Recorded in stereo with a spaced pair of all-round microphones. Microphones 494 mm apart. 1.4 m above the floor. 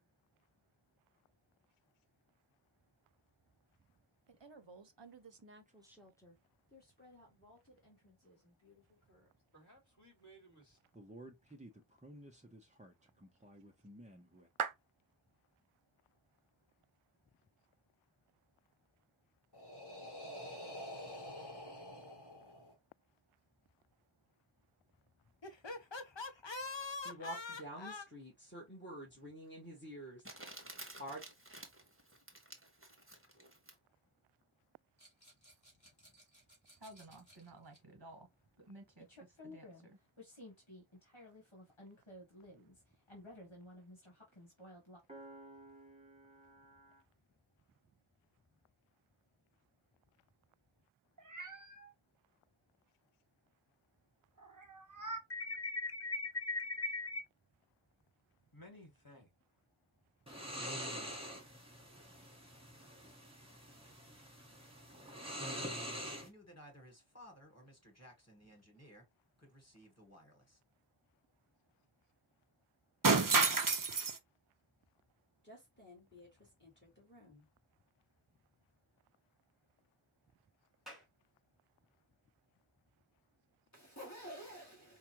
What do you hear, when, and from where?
4.3 s a woman speaking: 60° right (ahead or behind), 1.0 m; by 9.4 s 30° left (ahead or behind), 3.5 m
9.5 s a man speaking: 35° left (ahead or behind), 2.5 m
10.9 s a man speaking: 15° right (ahead or behind), 0.7 m
14.6 s a clap: 80° right, 0.6 m
19.5 s breathing: 50° left (ahead or behind), 1.4 m
25.4 s laughter: 60° left (ahead or behind), 0.7 m
27.1 s a woman speaking: 20° left (ahead or behind), 1.4 m
30.2 s crumpling: 25° right (ahead or behind), 1.1 m
35.0 s a rattle: 50° left (ahead or behind), 2 m
36.8 s a woman speaking: 55° right (ahead or behind), 1.2 m
39.0 s a woman speaking: 70° left (ahead or behind), 1.4 m
45.1 s a piano: 15° right (ahead or behind), 1.2 m
51.2 s a cat meowing: 40° right (ahead or behind), 0.7 m
55.3 s an alarm: 30° left (ahead or behind), 1.0 m
58.5 s a man speaking: 45° left (ahead or behind), 1.8 m
60.3 s snoring: 10° right (ahead or behind), 1.3 m
66.2 s a man speaking: 30° left (ahead or behind), 1.3 m
73.0 s breaking glass: 40° right (ahead or behind), 0.6 m
75.4 s a woman speaking: 20° left (ahead or behind), 2 m
80.9 s a clap: centre (ahead or behind), 1.8 m
83.7 s a zipper: 35° left (ahead or behind), 1.9 m